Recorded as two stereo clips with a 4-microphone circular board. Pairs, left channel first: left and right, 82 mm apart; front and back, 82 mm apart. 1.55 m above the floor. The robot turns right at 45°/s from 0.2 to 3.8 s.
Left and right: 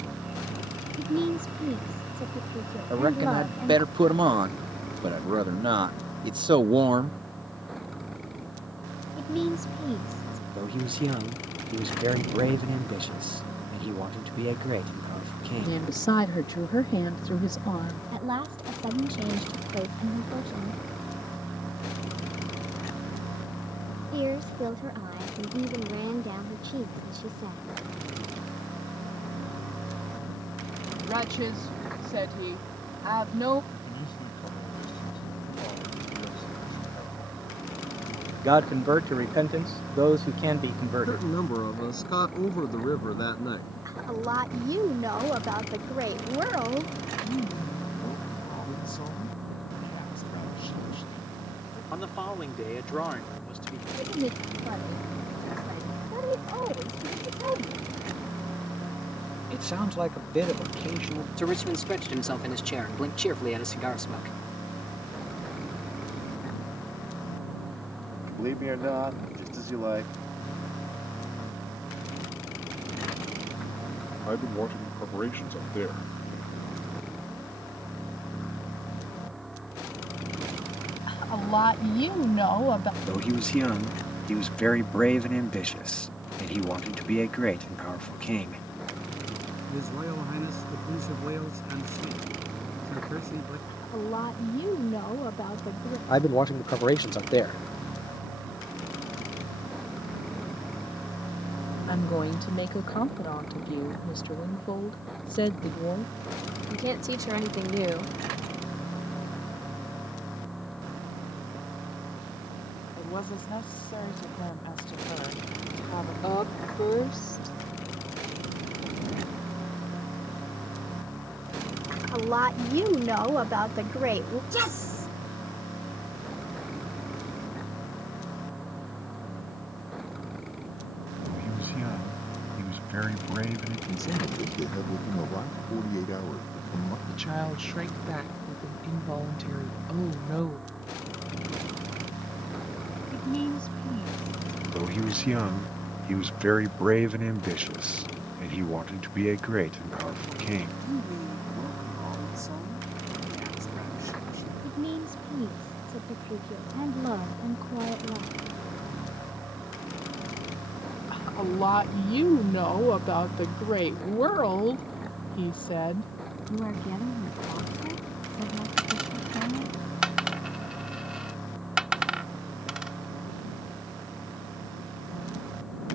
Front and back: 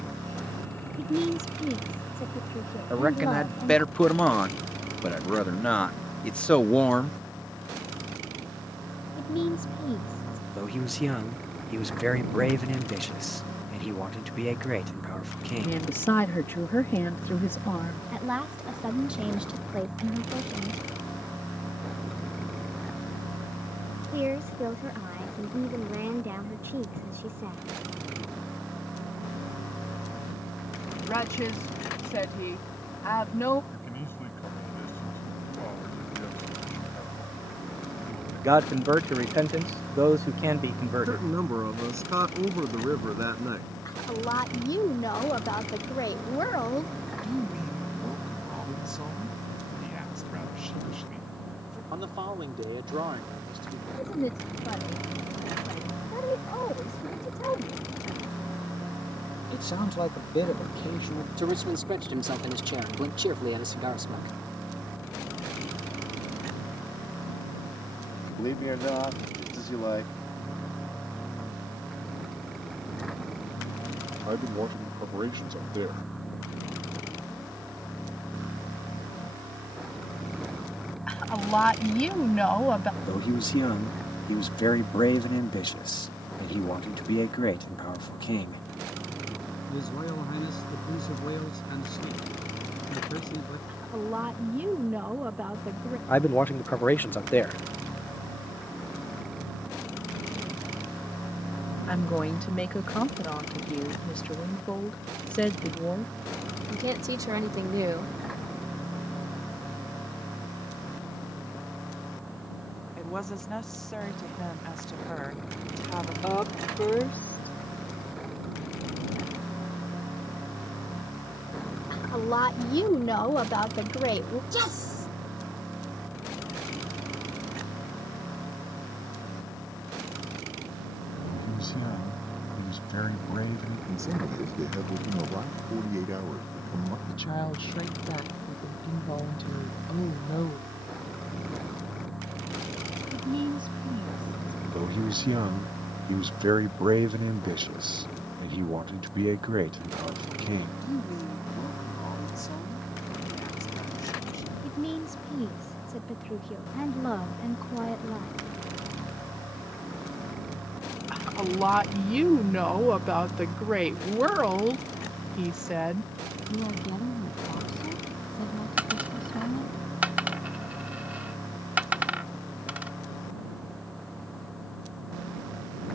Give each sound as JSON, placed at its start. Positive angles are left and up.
{"t": 1.0, "sound": "a woman speaking", "azimuth_deg": -115}
{"t": 2.9, "sound": "a man speaking", "azimuth_deg": -115}
{"t": 9.2, "sound": "a woman speaking", "azimuth_deg": 0}
{"t": 10.5, "sound": "a man speaking", "azimuth_deg": -90}
{"t": 15.6, "sound": "a woman speaking", "azimuth_deg": 60}
{"t": 18.1, "sound": "a woman speaking", "azimuth_deg": -105}
{"t": 24.1, "sound": "a woman speaking", "azimuth_deg": -120}
{"t": 31.1, "sound": "a woman speaking", "azimuth_deg": -55}
{"t": 33.7, "sound": "a man speaking", "azimuth_deg": 60}
{"t": 38.4, "sound": "a man speaking", "azimuth_deg": -130}
{"t": 41.1, "sound": "a man speaking", "azimuth_deg": 125}
{"t": 43.9, "sound": "a woman speaking", "azimuth_deg": -40}
{"t": 47.2, "sound": "a man speaking", "azimuth_deg": 95}
{"t": 51.9, "sound": "a man speaking", "azimuth_deg": 170}
{"t": 54.0, "sound": "a woman speaking", "azimuth_deg": -50}
{"t": 59.5, "sound": "a man speaking", "azimuth_deg": -10}
{"t": 61.4, "sound": "a man speaking", "azimuth_deg": 175}
{"t": 68.3, "sound": "a man speaking", "azimuth_deg": -40}
{"t": 74.2, "sound": "a man speaking", "azimuth_deg": 155}
{"t": 81.1, "sound": "a woman speaking", "azimuth_deg": 80}
{"t": 83.0, "sound": "a man speaking", "azimuth_deg": 15}
{"t": 89.7, "sound": "a man speaking", "azimuth_deg": -35}
{"t": 93.7, "sound": "a woman speaking", "azimuth_deg": 110}
{"t": 96.1, "sound": "a man speaking", "azimuth_deg": 60}
{"t": 101.9, "sound": "a woman speaking", "azimuth_deg": 75}
{"t": 106.7, "sound": "a woman speaking", "azimuth_deg": -135}
{"t": 113.0, "sound": "a woman speaking", "azimuth_deg": 85}
{"t": 116.2, "sound": "a woman speaking", "azimuth_deg": 65}
{"t": 121.9, "sound": "a woman speaking", "azimuth_deg": -35}
{"t": 124.5, "sound": "a woman speaking", "azimuth_deg": -145}
{"t": 131.2, "sound": "a man speaking", "azimuth_deg": -20}
{"t": 133.9, "sound": "a man speaking", "azimuth_deg": 130}
{"t": 137.1, "sound": "a woman speaking", "azimuth_deg": -5}
{"t": 143.1, "sound": "a woman speaking", "azimuth_deg": 170}
{"t": 144.7, "sound": "a man speaking", "azimuth_deg": -165}
{"t": 150.8, "sound": "a man speaking", "azimuth_deg": -40}
{"t": 154.6, "sound": "a woman speaking", "azimuth_deg": -90}
{"t": 161.1, "sound": "a woman speaking", "azimuth_deg": 100}
{"t": 166.5, "sound": "a woman speaking", "azimuth_deg": 25}
{"t": 168.8, "sound": "a dropped coin", "azimuth_deg": -150}